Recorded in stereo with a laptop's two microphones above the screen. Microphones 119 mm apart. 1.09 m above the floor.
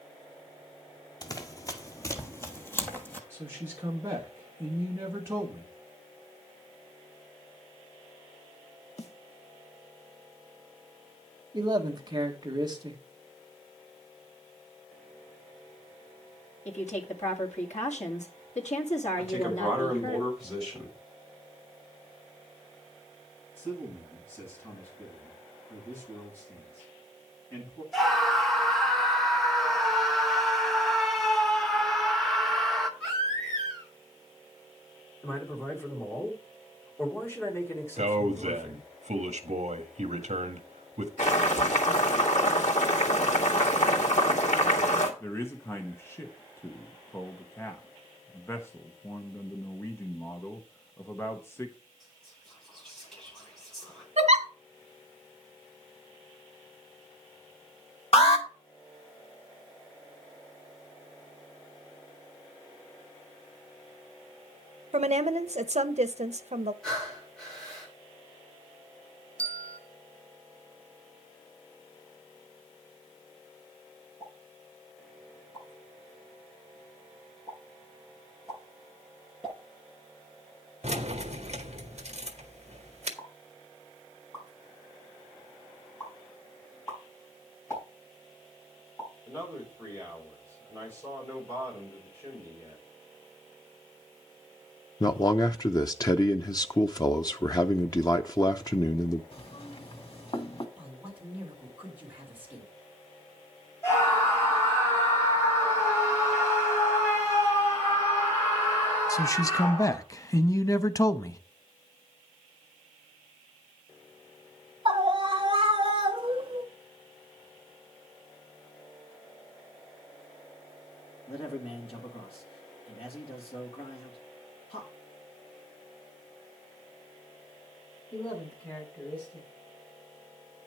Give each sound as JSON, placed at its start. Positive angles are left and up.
{"t": 1.2, "sound": "running footsteps", "side_deg": 35, "distance_m": 1.2}
{"t": 3.3, "sound": "a man speaking", "side_deg": -20, "distance_m": 1.3}
{"t": 9.0, "sound": "a snare drum", "side_deg": 65, "distance_m": 1.1}
{"t": 11.5, "sound": "a man speaking", "side_deg": -35, "distance_m": 1.5}
{"t": 16.6, "sound": "a woman speaking", "side_deg": 75, "distance_m": 2.0}
{"t": 19.2, "sound": "a man speaking", "side_deg": -5, "distance_m": 4.5}
{"t": 23.6, "sound": "a man speaking", "side_deg": 15, "distance_m": 8.0}
{"t": 27.9, "sound": "a scream", "side_deg": 0, "distance_m": 1.3}
{"t": 33.0, "sound": "a baby crying", "side_deg": 5, "distance_m": 7.0}
{"t": 35.2, "sound": "a man speaking", "side_deg": 20, "distance_m": 2.5}
{"t": 38.0, "sound": "a man speaking", "side_deg": -75, "distance_m": 1.7}
{"t": 41.2, "sound": "boiling", "side_deg": 75, "distance_m": 2.0}
{"t": 45.2, "sound": "a man speaking", "side_deg": 20, "distance_m": 0.8}
{"t": 52.0, "sound": "whispering", "side_deg": 5, "distance_m": 8.5}
{"t": 54.2, "sound": "a giggle", "side_deg": -70, "distance_m": 1.5}
{"t": 58.1, "sound": "an alarm", "side_deg": 55, "distance_m": 1.7}
{"t": 64.9, "sound": "a woman speaking", "side_deg": -70, "distance_m": 0.7}
{"t": 66.8, "sound": "breathing", "side_deg": 5, "distance_m": 4.0}
{"t": 69.4, "sound": "a bell", "side_deg": 60, "distance_m": 3.0}
{"t": 74.2, "sound": "a pop", "side_deg": 0, "distance_m": 8.0}
{"t": 80.8, "sound": "keys jangling", "side_deg": -65, "distance_m": 1.6}
{"t": 83.2, "sound": "a pop", "side_deg": 25, "distance_m": 4.5}
{"t": 89.3, "sound": "a man speaking", "side_deg": 20, "distance_m": 4.5}
{"t": 95.0, "sound": "a man speaking", "side_deg": 35, "distance_m": 0.6}
{"t": 99.3, "sound": "knocking", "side_deg": 55, "distance_m": 1.8}
{"t": 100.8, "sound": "a man speaking", "side_deg": -15, "distance_m": 3.5}
{"t": 103.8, "sound": "a scream", "side_deg": 25, "distance_m": 5.0}
{"t": 109.1, "sound": "a man speaking", "side_deg": 30, "distance_m": 0.9}
{"t": 114.8, "sound": "a scream", "side_deg": -45, "distance_m": 1.5}
{"t": 121.3, "sound": "a man speaking", "side_deg": 50, "distance_m": 2.5}
{"t": 128.1, "sound": "a man speaking", "side_deg": 10, "distance_m": 7.5}